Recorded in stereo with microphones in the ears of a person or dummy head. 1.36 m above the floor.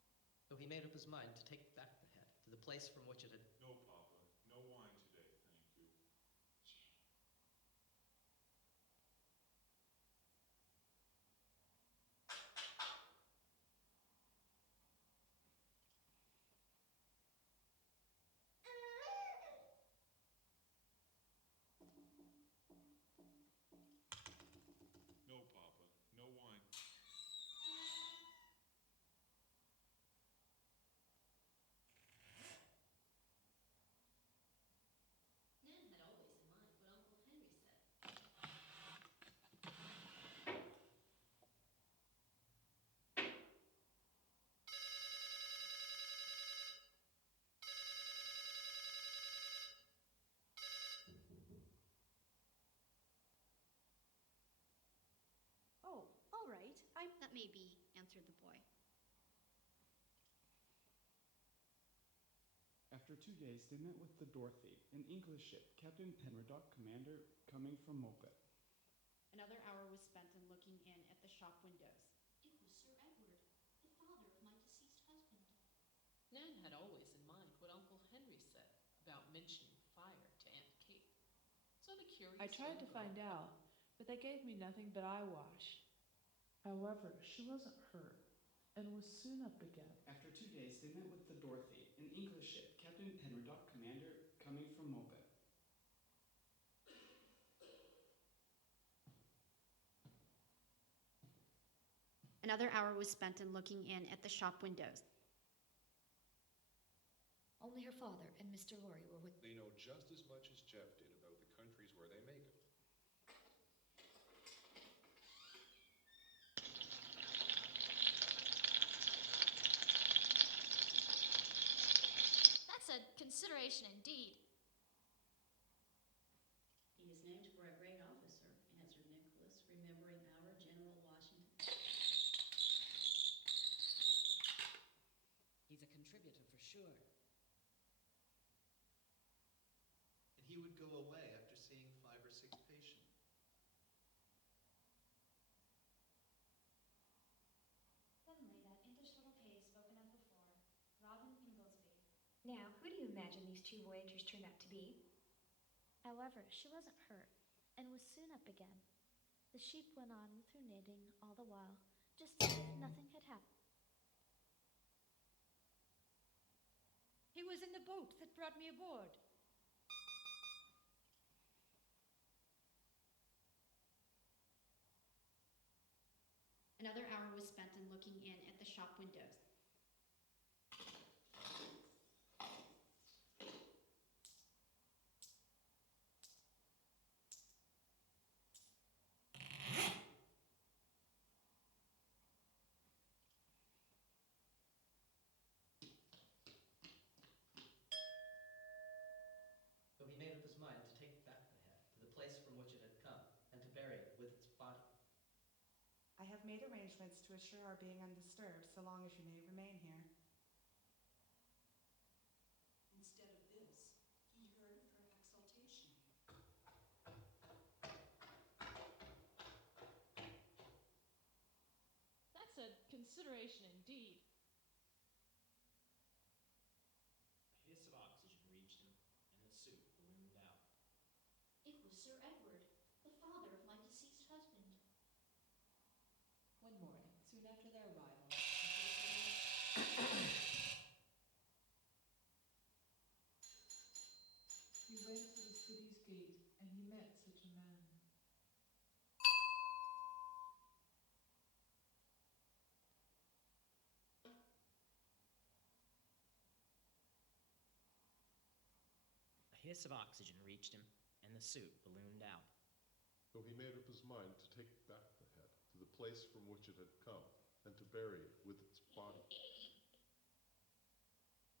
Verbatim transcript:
So he made up his mind to take back the hat to the place from which it had... No, Papa. No wine today, thank you. No, Papa. No wine. Nan had always in mind what Uncle Henry said. Oh, all right. I... That may be, answered the boy. After two days, they met with the Dorothy, an English ship, Captain Penradock, commander, coming from Mopet. Another hour was spent in looking in at the shop windows. It was Sir Edward, the father of my deceased husband. Nan had always in mind what Uncle Henry said about mentioning fire to Aunt Kate. So the curious I tried to find out, but they gave me nothing but eyewash. However, she wasn't hurt, and was soon up again. After two days, they met with the Dorothy, an English ship, Captain Penradock, commander, coming from Mopet. Another hour was spent in looking in at the shop windows. Only her father and Mister Lorry were with... They know just as much as Jeff did about the countries where they make it. A consideration indeed. He is named for a great officer, answered Nicholas, remembering our General Washington. He's a contributor for sure. And he would go away after seeing five or six patients. Suddenly, that English little page spoken of before, Robin Inglesby. Now, who do you imagine these two voyagers turned out to be? However, she wasn't hurt, and was soon up again. The sheep went on with her knitting all the while, just as if nothing had happened. He was in the boat that brought me aboard. Another hour was spent in looking in at the shop windows. So he made up his mind to take back the hat to the place from which it had come, and to bury it with its body. I have made arrangements to assure our being undisturbed so long as you may remain here. Instead of this, he heard of her exaltation. That's a consideration indeed. A hiss of oxygen reached him, and the suit ballooned out. It was Sir Edward, the father of my deceased husband. One morning, soon after their arrival, he went to the city's gate, and he met such a man. A hiss of oxygen reached him, and the suit ballooned out. So he made up his mind to take back the head to the place from which it had come, and to bury it with its body.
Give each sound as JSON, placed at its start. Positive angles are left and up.
{"t": 0.5, "sound": "a man speaking", "side_deg": 70, "distance_m": 1.2}
{"t": 3.6, "sound": "a man speaking", "side_deg": -85, "distance_m": 4.5}
{"t": 6.6, "sound": "whispering", "side_deg": -90, "distance_m": 6.0}
{"t": 12.3, "sound": "a clap", "side_deg": 20, "distance_m": 7.5}
{"t": 18.6, "sound": "a baby crying", "side_deg": -65, "distance_m": 4.0}
{"t": 21.8, "sound": "typing on a keyboard", "side_deg": -15, "distance_m": 1.4}
{"t": 25.3, "sound": "a man speaking", "side_deg": -45, "distance_m": 1.0}
{"t": 26.7, "sound": "a squeak", "side_deg": 25, "distance_m": 0.6}
{"t": 31.9, "sound": "a zipper", "side_deg": -65, "distance_m": 5.5}
{"t": 35.6, "sound": "a woman speaking", "side_deg": -70, "distance_m": 3.5}
{"t": 38.0, "sound": "a drawer", "side_deg": -10, "distance_m": 0.6}
{"t": 40.5, "sound": "hammering", "side_deg": 10, "distance_m": 2.5}
{"t": 44.7, "sound": "a ringtone", "side_deg": -25, "distance_m": 3.5}
{"t": 51.1, "sound": "knocking", "side_deg": -50, "distance_m": 2.5}
{"t": 55.8, "sound": "a woman speaking", "side_deg": -20, "distance_m": 1.1}
{"t": 57.2, "sound": "a woman speaking", "side_deg": -45, "distance_m": 0.8}
{"t": 62.9, "sound": "a man speaking", "side_deg": -40, "distance_m": 0.6}
{"t": 69.3, "sound": "a woman speaking", "side_deg": 35, "distance_m": 1.2}
{"t": 72.4, "sound": "a woman speaking", "side_deg": -40, "distance_m": 8.0}
{"t": 76.3, "sound": "a woman speaking", "side_deg": 20, "distance_m": 1.8}
{"t": 82.4, "sound": "a woman speaking", "side_deg": -20, "distance_m": 0.9}
{"t": 86.6, "sound": "a woman speaking", "side_deg": -15, "distance_m": 1.1}
{"t": 90.1, "sound": "a man speaking", "side_deg": 15, "distance_m": 2.5}
{"t": 96.8, "sound": "a cough", "side_deg": 65, "distance_m": 7.5}
{"t": 99.1, "sound": "footsteps", "side_deg": 10, "distance_m": 3.0}
{"t": 102.4, "sound": "a woman speaking", "side_deg": -55, "distance_m": 0.6}
{"t": 107.6, "sound": "a woman speaking", "side_deg": 0, "distance_m": 1.5}
{"t": 109.4, "sound": "a man speaking", "side_deg": -5, "distance_m": 2.0}
{"t": 113.3, "sound": "a squeak", "side_deg": 5, "distance_m": 6.5}
{"t": 116.6, "sound": "frying", "side_deg": -10, "distance_m": 0.6}
{"t": 122.7, "sound": "a woman speaking", "side_deg": 75, "distance_m": 0.8}
{"t": 127.0, "sound": "a woman speaking", "side_deg": -80, "distance_m": 5.5}
{"t": 131.6, "sound": "cutlery clinking", "side_deg": -35, "distance_m": 0.8}
{"t": 135.7, "sound": "a man speaking", "side_deg": 55, "distance_m": 0.9}
{"t": 140.4, "sound": "a man speaking", "side_deg": -80, "distance_m": 2.5}
{"t": 142.5, "sound": "tapping", "side_deg": 20, "distance_m": 0.5}
{"t": 148.3, "sound": "a woman speaking", "side_deg": 30, "distance_m": 6.5}
{"t": 152.4, "sound": "a woman speaking", "side_deg": 10, "distance_m": 2.5}
{"t": 156.0, "sound": "a woman speaking", "side_deg": -10, "distance_m": 0.8}
{"t": 162.4, "sound": "a clunk", "side_deg": 25, "distance_m": 0.5}
{"t": 167.3, "sound": "a woman speaking", "side_deg": -10, "distance_m": 0.7}
{"t": 169.9, "sound": "an alarm clock", "side_deg": -20, "distance_m": 3.0}
{"t": 176.8, "sound": "a woman speaking", "side_deg": 45, "distance_m": 1.9}
{"t": 180.7, "sound": "chewing", "side_deg": 10, "distance_m": 4.0}
{"t": 184.2, "sound": "a dropped coin", "side_deg": -5, "distance_m": 0.7}
{"t": 189.3, "sound": "a zipper", "side_deg": -50, "distance_m": 1.5}
{"t": 195.8, "sound": "running footsteps", "side_deg": -70, "distance_m": 3.5}
{"t": 197.9, "sound": "a clink", "side_deg": -45, "distance_m": 1.4}
{"t": 200.0, "sound": "a man speaking", "side_deg": -65, "distance_m": 7.0}
{"t": 206.2, "sound": "a woman speaking", "side_deg": -25, "distance_m": 1.6}
{"t": 212.9, "sound": "a woman speaking", "side_deg": 75, "distance_m": 4.5}
{"t": 216.3, "sound": "running footsteps", "side_deg": 10, "distance_m": 6.0}
{"t": 222.3, "sound": "a woman speaking", "side_deg": -25, "distance_m": 0.6}
{"t": 227.5, "sound": "a man speaking", "side_deg": -45, "distance_m": 2.5}
{"t": 231.6, "sound": "a woman speaking", "side_deg": -45, "distance_m": 8.0}
{"t": 236.6, "sound": "a woman speaking", "side_deg": -40, "distance_m": 2.0}
{"t": 238.3, "sound": "a camera shutter", "side_deg": -45, "distance_m": 3.0}
{"t": 239.8, "sound": "throat clearing", "side_deg": 40, "distance_m": 1.3}
{"t": 243.4, "sound": "a doorbell", "side_deg": -85, "distance_m": 8.5}
{"t": 244.9, "sound": "a woman speaking", "side_deg": 15, "distance_m": 6.0}
{"t": 249.2, "sound": "a bell", "side_deg": 80, "distance_m": 1.2}
{"t": 254.2, "sound": "a snare drum", "side_deg": 20, "distance_m": 1.3}
{"t": 259.5, "sound": "a man speaking", "side_deg": -55, "distance_m": 0.6}
{"t": 263.3, "sound": "a man speaking", "side_deg": 20, "distance_m": 0.8}
{"t": 268.9, "sound": "a squeak", "side_deg": 40, "distance_m": 0.7}